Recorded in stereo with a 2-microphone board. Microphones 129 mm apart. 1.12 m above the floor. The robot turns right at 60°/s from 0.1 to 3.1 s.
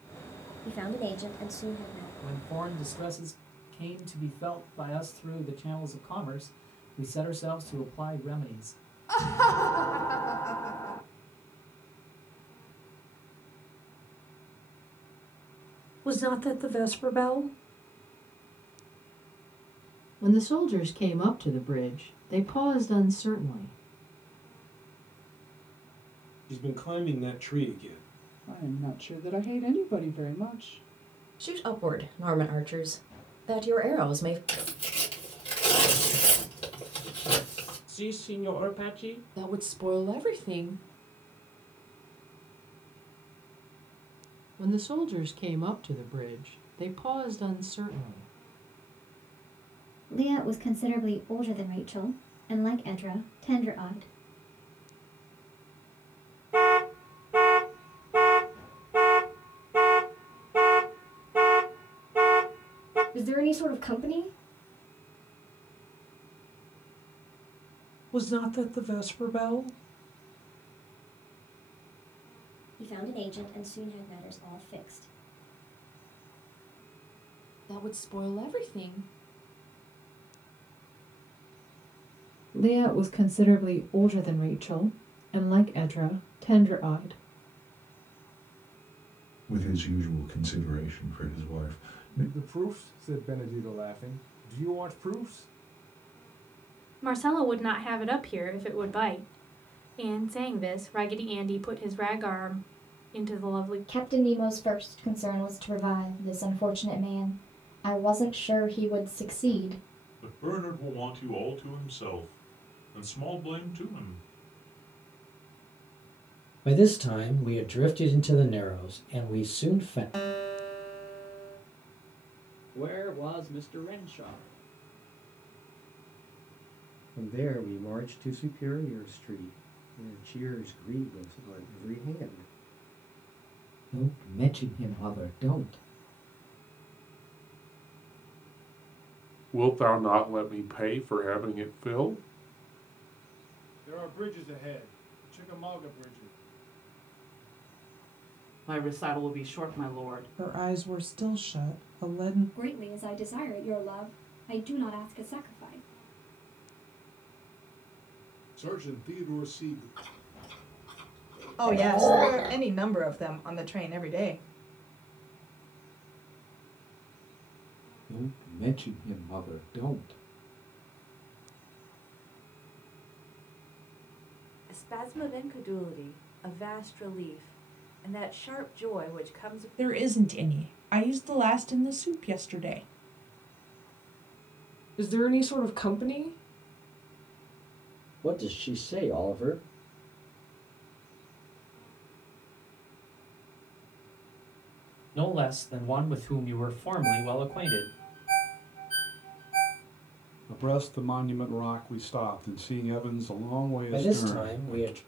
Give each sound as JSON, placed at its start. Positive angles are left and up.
{"t": 0.7, "sound": "a woman speaking", "side_deg": 10, "distance_m": 0.6}
{"t": 2.2, "sound": "a man speaking", "azimuth_deg": 5, "distance_m": 1.4}
{"t": 9.1, "sound": "laughter", "side_deg": 25, "distance_m": 0.6}
{"t": 16.1, "sound": "a woman speaking", "side_deg": 15, "distance_m": 0.8}
{"t": 20.2, "sound": "a woman speaking", "side_deg": 70, "distance_m": 1.4}
{"t": 26.5, "sound": "a man speaking", "side_deg": 75, "distance_m": 1.4}
{"t": 28.5, "sound": "a woman speaking", "side_deg": 65, "distance_m": 1.1}
{"t": 31.4, "sound": "a woman speaking", "side_deg": -40, "distance_m": 0.8}
{"t": 34.5, "sound": "tearing paper", "side_deg": 50, "distance_m": 1.7}
{"t": 37.9, "sound": "a man speaking", "side_deg": 55, "distance_m": 1.0}
{"t": 39.4, "sound": "a woman speaking", "side_deg": -40, "distance_m": 0.7}
{"t": 44.6, "sound": "a woman speaking", "side_deg": -50, "distance_m": 0.5}
{"t": 50.1, "sound": "a woman speaking", "side_deg": 65, "distance_m": 1.5}
{"t": 56.5, "sound": "an alarm", "side_deg": -15, "distance_m": 0.7}
{"t": 63.1, "sound": "a woman speaking", "side_deg": 45, "distance_m": 2.0}
{"t": 68.1, "sound": "a woman speaking", "side_deg": 55, "distance_m": 0.9}
{"t": 72.8, "sound": "a woman speaking", "side_deg": 55, "distance_m": 1.5}
{"t": 77.7, "sound": "a woman speaking", "side_deg": 40, "distance_m": 0.7}
{"t": 82.5, "sound": "a woman speaking", "side_deg": 65, "distance_m": 1.2}
{"t": 89.5, "sound": "a man speaking", "side_deg": 60, "distance_m": 2.0}
{"t": 92.3, "sound": "a man speaking", "side_deg": -25, "distance_m": 0.5}
{"t": 97.0, "sound": "a woman speaking", "side_deg": 0, "distance_m": 0.8}
{"t": 103.9, "sound": "a woman speaking", "side_deg": 50, "distance_m": 0.9}
{"t": 110.2, "sound": "a man speaking", "side_deg": 60, "distance_m": 1.6}
{"t": 116.7, "sound": "a man speaking", "side_deg": 50, "distance_m": 0.6}
{"t": 120.1, "sound": "a guitar", "side_deg": 0, "distance_m": 0.6}
{"t": 122.7, "sound": "a man speaking", "side_deg": 65, "distance_m": 1.7}
{"t": 127.2, "sound": "a man speaking", "side_deg": 20, "distance_m": 0.7}
{"t": 133.9, "sound": "a man speaking", "side_deg": 60, "distance_m": 0.9}
{"t": 139.5, "sound": "a man speaking", "side_deg": 10, "distance_m": 0.6}
{"t": 143.9, "sound": "a man speaking", "side_deg": 65, "distance_m": 1.7}
{"t": 148.7, "sound": "a woman speaking", "side_deg": 0, "distance_m": 0.8}
{"t": 150.4, "sound": "a woman speaking", "side_deg": -45, "distance_m": 0.7}
{"t": 152.6, "sound": "a woman speaking", "side_deg": 65, "distance_m": 1.8}
{"t": 158.6, "sound": "a man speaking", "side_deg": 75, "distance_m": 1.7}
{"t": 160.0, "sound": "chewing", "side_deg": 35, "distance_m": 1.3}
{"t": 161.6, "sound": "a woman speaking", "side_deg": -5, "distance_m": 0.9}
{"t": 168.1, "sound": "a man speaking", "side_deg": 50, "distance_m": 1.0}
{"t": 174.7, "sound": "a woman speaking", "side_deg": 20, "distance_m": 0.8}
{"t": 179.8, "sound": "a woman speaking", "side_deg": -85, "distance_m": 0.6}
{"t": 185.0, "sound": "a woman speaking", "side_deg": 45, "distance_m": 0.7}
{"t": 188.2, "sound": "a man speaking", "side_deg": 40, "distance_m": 1.8}
{"t": 195.1, "sound": "a man speaking", "side_deg": 80, "distance_m": 2.0}
{"t": 197.0, "sound": "a ringtone", "side_deg": 70, "distance_m": 2.0}
{"t": 200.5, "sound": "a man speaking", "side_deg": 55, "distance_m": 0.6}
{"t": 203.9, "sound": "a man speaking", "side_deg": 60, "distance_m": 1.2}